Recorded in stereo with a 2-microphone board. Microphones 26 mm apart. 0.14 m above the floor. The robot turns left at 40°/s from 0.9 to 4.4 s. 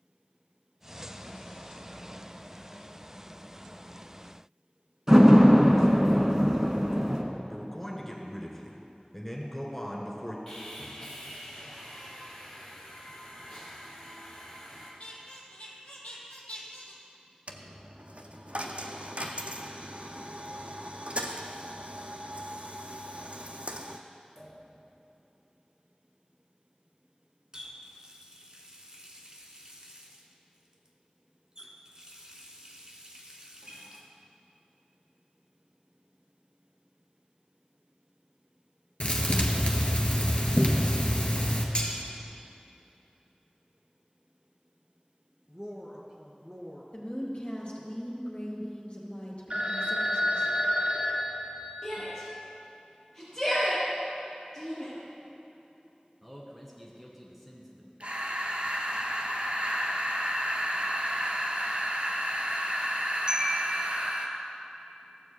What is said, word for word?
They were going to get rid of you, and then go on before you... Roar upon roar. The moon cast lean gray beams of light between the surfaces. Damn it! Damn it! Damn it! Oh, Kerensky is guilty of the sins of the...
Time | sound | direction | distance
5.1 | a door slam | 20° right (ahead or behind) | 1.2 m
7.5 | a man speaking | 15° left (ahead or behind) | 1.5 m
10.5 | sawing | 20° left (ahead or behind) | 2.5 m
15.0 | a squeak | 55° left (ahead or behind) | 1.6 m
17.5 | a dropped coin | 50° right (ahead or behind) | 0.7 m
24.4 | a pop | 20° left (ahead or behind) | 1.8 m
27.5 | a running tap | 30° right (ahead or behind) | 1.1 m
33.6 | a guitar | 45° right (ahead or behind) | 2 m
39.0 | a thud | 55° left (ahead or behind) | 1.2 m
41.8 | cutlery clinking | 45° left (ahead or behind) | 1.7 m
45.5 | a woman speaking | 20° right (ahead or behind) | 1.9 m
46.9 | a woman speaking | 55° left (ahead or behind) | 2.5 m
49.5 | a phone ringing | 50° right (ahead or behind) | 1.3 m
51.8 | a shout | 20° left (ahead or behind) | 3 m
56.2 | a man speaking | centre (ahead or behind) | 1.1 m
58.0 | breathing | 55° right (ahead or behind) | 0.9 m
63.3 | a chime | 35° right (ahead or behind) | 1.5 m